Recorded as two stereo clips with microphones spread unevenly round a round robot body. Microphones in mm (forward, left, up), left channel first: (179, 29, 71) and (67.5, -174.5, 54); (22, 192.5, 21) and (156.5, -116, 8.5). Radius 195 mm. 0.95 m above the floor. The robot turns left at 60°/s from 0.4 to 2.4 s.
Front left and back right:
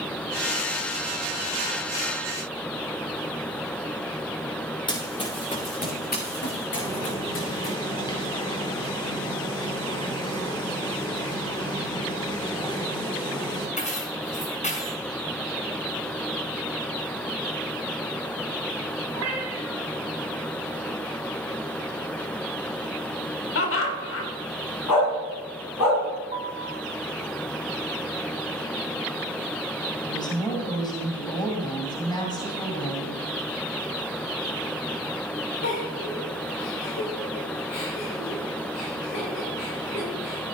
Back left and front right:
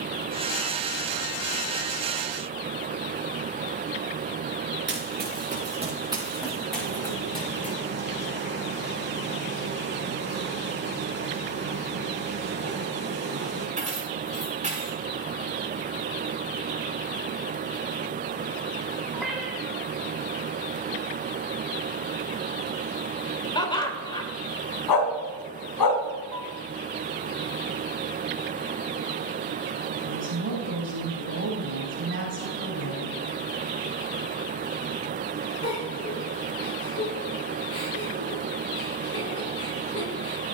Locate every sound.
4.9 s running footsteps: 5° right, 5 m; by 7.8 s 45° left, 4.5 m
6.8 s boiling: 5° right, 4.5 m
13.8 s keys jangling: 5° left, 6.5 m
19.1 s a cat meowing: 155° right, 1.4 m
23.6 s laughter: 35° left, 3 m
24.9 s a dog barking: 95° left, 3.5 m
26.3 s a piano: 60° right, 3 m
30.0 s a woman speaking: 10° right, 6 m
35.6 s a giggle: 65° left, 6.5 m